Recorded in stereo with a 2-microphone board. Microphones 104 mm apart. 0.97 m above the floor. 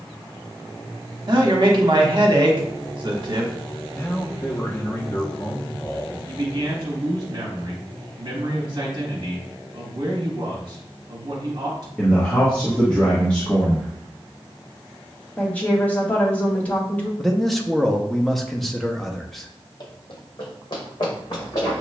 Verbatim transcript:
Now you're making my head ache, said Tip. Now they were entering their own hall. He began to lose memory, memory of his identity, of where he was, of what he ought to be. In the house of the Dragon's Corner. By Jeevers, I thought I was only talking to him. But in this world, we must consider others.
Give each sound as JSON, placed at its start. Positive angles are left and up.
{"t": 1.3, "sound": "a man speaking", "side_deg": -45, "distance_m": 1.1}
{"t": 3.9, "sound": "a man speaking", "side_deg": 25, "distance_m": 0.7}
{"t": 6.3, "sound": "a man speaking", "side_deg": -50, "distance_m": 1.6}
{"t": 12.0, "sound": "a man speaking", "side_deg": 10, "distance_m": 1.1}
{"t": 15.4, "sound": "a woman speaking", "side_deg": 15, "distance_m": 1.3}
{"t": 17.2, "sound": "a man speaking", "side_deg": 5, "distance_m": 0.7}
{"t": 19.8, "sound": "running footsteps", "side_deg": 45, "distance_m": 1.3}